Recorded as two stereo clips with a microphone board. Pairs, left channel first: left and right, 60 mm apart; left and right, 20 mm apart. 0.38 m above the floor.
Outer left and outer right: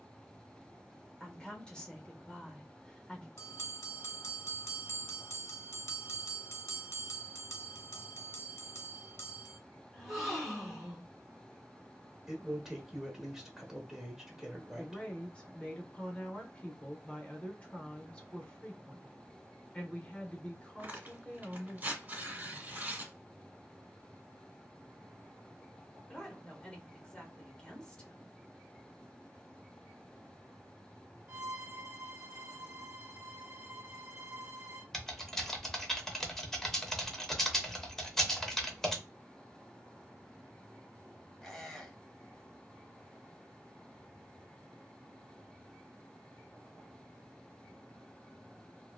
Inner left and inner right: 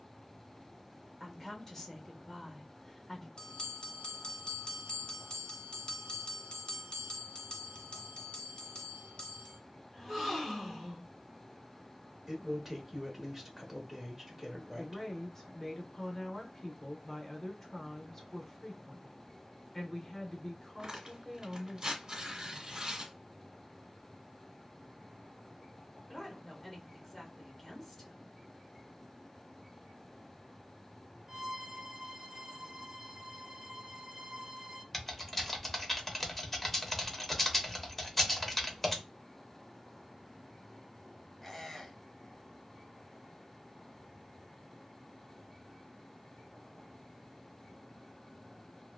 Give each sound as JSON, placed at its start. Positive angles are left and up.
{"t": 1.2, "sound": "a woman speaking", "side_deg": 15, "distance_m": 1.0}
{"t": 3.4, "sound": "a bell", "side_deg": 55, "distance_m": 0.6}
{"t": 9.9, "sound": "a gasp", "side_deg": 5, "distance_m": 1.1}
{"t": 12.3, "sound": "a man speaking", "side_deg": -5, "distance_m": 1.0}
{"t": 14.7, "sound": "a woman speaking", "side_deg": 20, "distance_m": 0.8}
{"t": 20.8, "sound": "tearing paper", "side_deg": -30, "distance_m": 1.5}
{"t": 26.1, "sound": "a woman speaking", "side_deg": 15, "distance_m": 1.0}
{"t": 31.3, "sound": "a violin", "side_deg": -40, "distance_m": 0.6}
{"t": 34.9, "sound": "typing on a keyboard", "side_deg": 10, "distance_m": 0.7}
{"t": 41.4, "sound": "a squeak", "side_deg": 10, "distance_m": 0.7}